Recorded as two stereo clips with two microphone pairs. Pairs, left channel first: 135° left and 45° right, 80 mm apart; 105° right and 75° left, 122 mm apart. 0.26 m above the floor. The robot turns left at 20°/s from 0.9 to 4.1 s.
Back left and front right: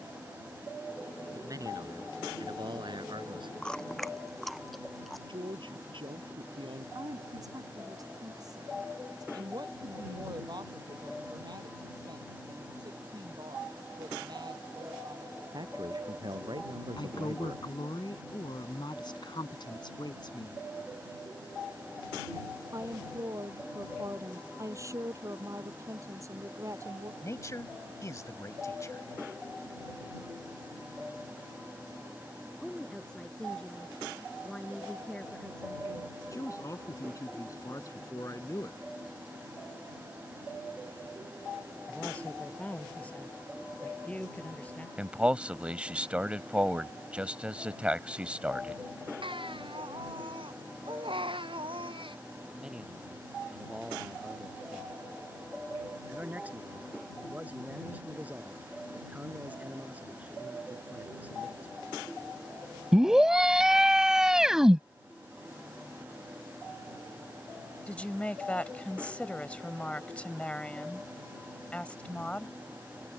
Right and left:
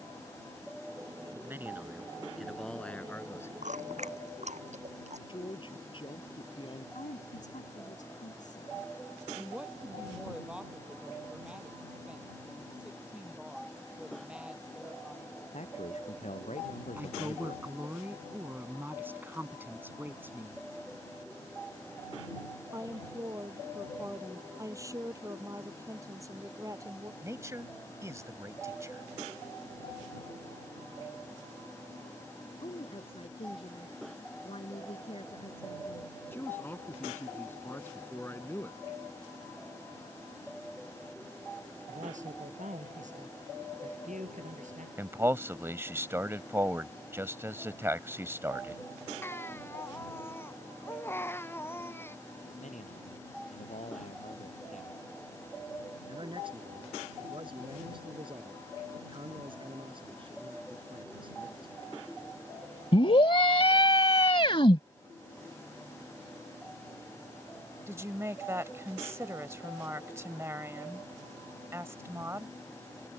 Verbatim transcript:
Many an arm in a ball wire Argos. George jumped with the un- Oh, he's happy with peace. And what could be more evocative of a dramatic descent than sixteen bars for the mad, terrifying... Factors compel great numbers I of... I go where glory or modest competence waits me. I implored her pardon. I assured her of my repentance and regret and what... Nature is the great teacher. Only outside danger. Why need we care for her pleasure? She was officing to these parts before I knew it. You can understand. Impulsively, she started forward just as the taxi started. Many an arm in a ball wire Argos theft. At our next meeting, it was unanimously resolved that Conway's animosity should not take place in Middlesbrough. Did you make that considerate remark to Marion? Asked Maud.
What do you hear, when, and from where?
1.3 s a man speaking: 5° left; by 3.5 s 40° right
3.6 s chewing: 60° left; by 5.2 s 50° left
5.3 s a woman speaking: 55° right
7.0 s a woman speaking: 85° right
9.3 s a woman speaking: 5° right
15.5 s a man speaking: 75° right
17.0 s a woman speaking: 150° left
22.7 s a woman speaking: 10° left
27.2 s a man speaking: 130° left
32.6 s a woman speaking: 145° right
36.3 s a man speaking: 175° right
41.9 s a man speaking: 65° left
45.0 s a man speaking: 20° left
49.2 s a baby crying: 30° right
52.5 s a man speaking: 120° right
56.1 s a man speaking: 30° left
62.9 s a scream: 120° right
67.9 s a woman speaking: 95° left